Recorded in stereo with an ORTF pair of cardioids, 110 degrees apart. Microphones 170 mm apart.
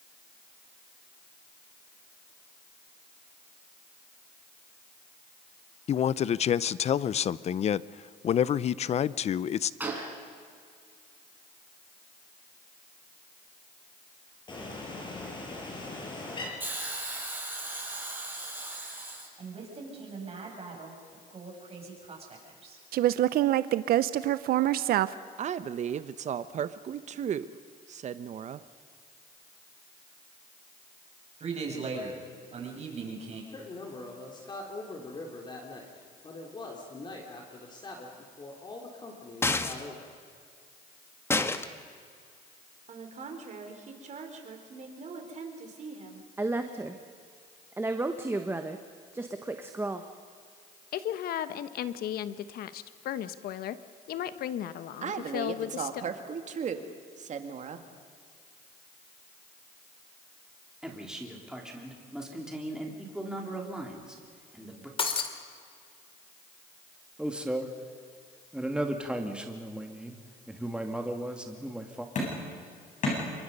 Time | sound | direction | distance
5.9 | a man speaking | 40° left | 0.6 m
9.8 | a gunshot | 10° right | 5 m
14.5 | a bird | 30° left | 5.5 m
16.6 | a hiss | 10° right | 6 m
19.4 | a woman speaking | 40° right | 7.5 m
22.9 | a woman speaking | 70° right | 0.7 m
25.4 | a woman speaking | 45° right | 0.7 m
31.4 | a man speaking | 40° right | 6.5 m
33.5 | a man speaking | 25° left | 3 m
39.4 | a rattle | 15° left | 1.3 m
42.9 | a woman speaking | 45° right | 4 m
46.4 | a woman speaking | 15° right | 1.2 m
50.9 | a woman speaking | 65° left | 1.1 m
55.0 | a woman speaking | 45° right | 2 m
60.8 | a man speaking | 5° right | 3.5 m
65.0 | breaking glass | 35° left | 2 m
67.2 | a man speaking | 5° right | 2 m
72.2 | hammering | 50° left | 9 m